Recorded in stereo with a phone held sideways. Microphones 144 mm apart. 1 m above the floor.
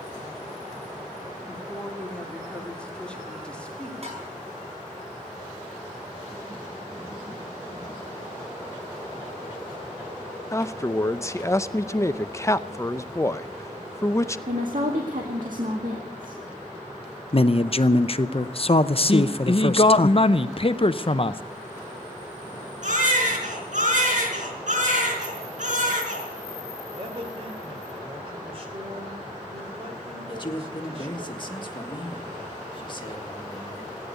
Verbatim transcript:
Before we have recovered sufficiently to speak, afterwards, he asked me to make a cap for his boy, for which he must all be cut into small bits. Many a German trooper saw the sea he, for the first time. He got money, papers from us. It would have been a very successful man, she said.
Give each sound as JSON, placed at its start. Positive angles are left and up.
{"t": 1.5, "sound": "a woman speaking", "side_deg": 5, "distance_m": 2.5}
{"t": 4.0, "sound": "dishes clattering", "side_deg": -45, "distance_m": 6.5}
{"t": 10.5, "sound": "a man speaking", "side_deg": 20, "distance_m": 0.6}
{"t": 14.5, "sound": "a woman speaking", "side_deg": -70, "distance_m": 1.9}
{"t": 17.3, "sound": "a man speaking", "side_deg": 45, "distance_m": 0.6}
{"t": 19.1, "sound": "a man speaking", "side_deg": 40, "distance_m": 0.6}
{"t": 22.8, "sound": "a baby crying", "side_deg": -60, "distance_m": 4.5}
{"t": 27.0, "sound": "a man speaking", "side_deg": -40, "distance_m": 3.5}
{"t": 30.3, "sound": "a man speaking", "side_deg": 35, "distance_m": 1.6}